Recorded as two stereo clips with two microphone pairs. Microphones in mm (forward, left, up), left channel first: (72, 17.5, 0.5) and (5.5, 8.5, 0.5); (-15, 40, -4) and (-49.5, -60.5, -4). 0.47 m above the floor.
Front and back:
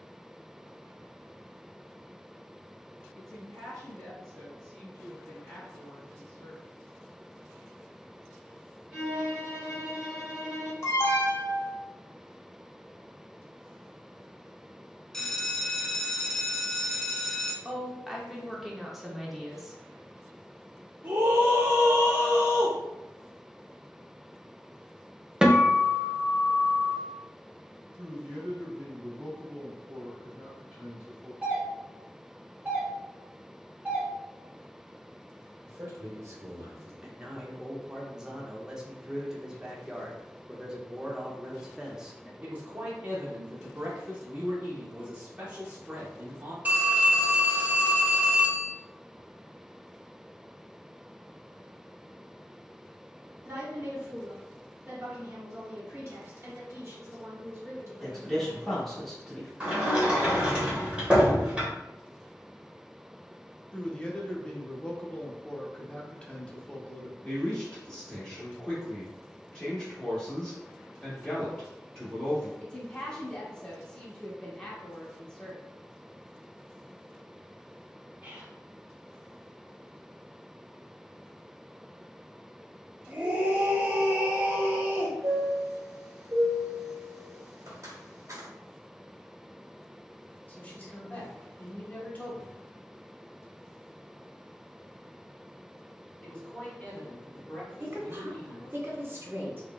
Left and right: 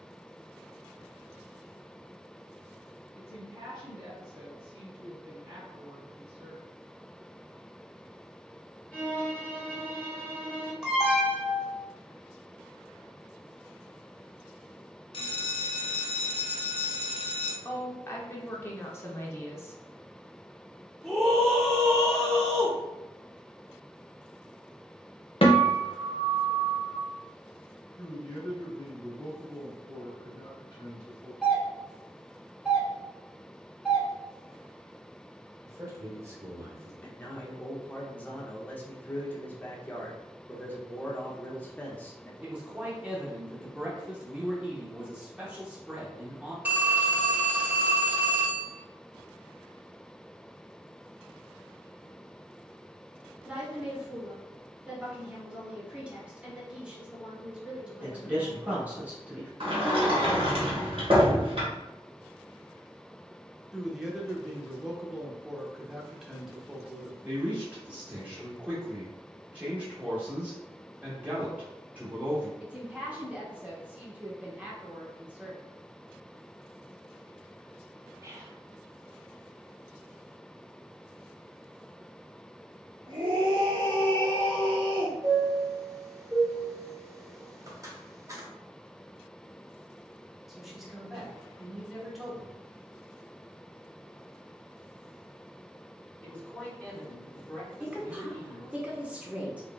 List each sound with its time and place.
3.1 s a woman speaking: 70° right, 1.7 m
8.9 s a violin: 135° left, 1.3 m
10.8 s an alarm: 30° right, 1.2 m
15.1 s a bell: 90° left, 0.7 m
17.6 s a woman speaking: 100° left, 0.7 m
21.0 s a scream: 155° left, 0.7 m
25.4 s a guitar: 105° left, 0.5 m
28.0 s a man speaking: 115° left, 1.5 m
31.4 s a doorbell: 165° left, 1.8 m
35.6 s a man speaking: 160° right, 1.2 m
37.0 s a man speaking: 120° left, 0.7 m
42.4 s a man speaking: 160° right, 0.7 m
46.6 s a phone ringing: 150° right, 0.7 m
53.4 s a woman speaking: straight behind, 1.5 m
58.0 s a man speaking: 65° right, 1.0 m
59.6 s a sliding door: 100° right, 1.4 m
63.7 s a man speaking: 35° right, 0.7 m
67.2 s a man speaking: 55° right, 1.0 m
72.6 s a woman speaking: 50° right, 0.9 m
78.2 s whispering: 130° right, 1.0 m
83.1 s a scream: 110° right, 1.7 m
85.2 s a chime: 155° right, 1.1 m
90.5 s a man speaking: 25° right, 1.0 m
96.2 s a man speaking: 15° left, 1.4 m
97.8 s a woman speaking: 170° right, 0.9 m